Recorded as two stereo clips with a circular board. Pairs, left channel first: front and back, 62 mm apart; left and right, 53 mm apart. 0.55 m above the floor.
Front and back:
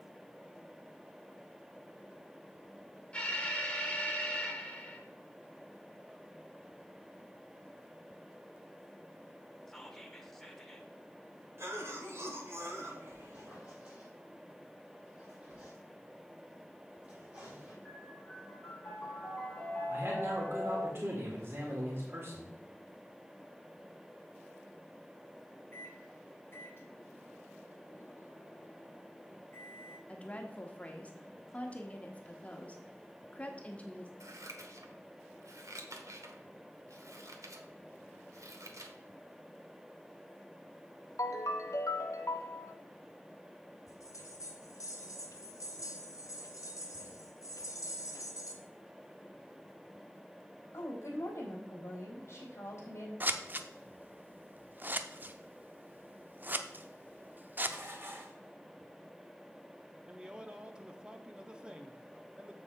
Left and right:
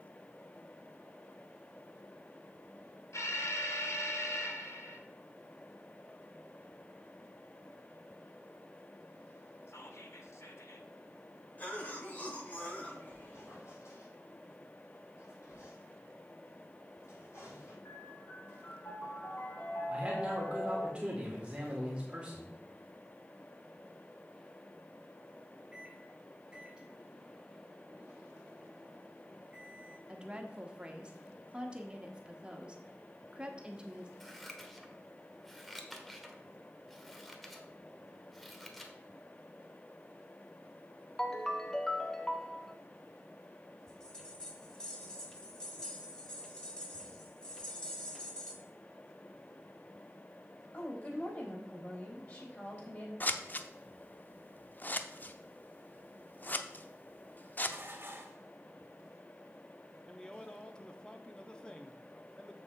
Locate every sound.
3.1 s an alarm: 70° left, 1.2 m
9.7 s whispering: 85° left, 1.4 m
11.6 s a cough: 145° left, 2.5 m
13.1 s a squeak: 110° left, 4 m
17.9 s a piano: 70° left, 3.5 m
19.9 s a man speaking: 150° right, 1.8 m
25.7 s a microwave: 25° right, 1.3 m
30.1 s a woman speaking: 40° right, 1.2 m
34.2 s scissors: straight behind, 1.1 m
41.2 s a ringtone: 10° left, 0.9 m
43.9 s a bell: 15° left, 1.3 m
50.7 s a woman speaking: 40° left, 3.5 m
53.2 s scissors: 135° left, 0.6 m
57.7 s dishes clattering: 130° right, 1.5 m
60.0 s a man speaking: 140° left, 0.7 m